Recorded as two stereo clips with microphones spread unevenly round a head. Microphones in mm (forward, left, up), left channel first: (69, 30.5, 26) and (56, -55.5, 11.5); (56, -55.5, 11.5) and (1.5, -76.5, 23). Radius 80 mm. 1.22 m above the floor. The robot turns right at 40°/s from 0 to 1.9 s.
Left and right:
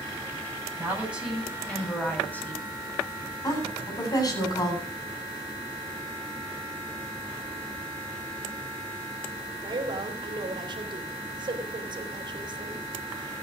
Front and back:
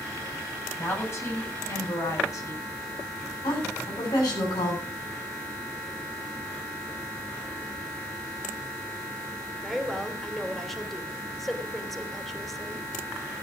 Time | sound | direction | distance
0.8 | a woman speaking | 35° right | 9.5 m
3.4 | a woman speaking | 40° left | 10 m
9.6 | a woman speaking | 65° right | 3.5 m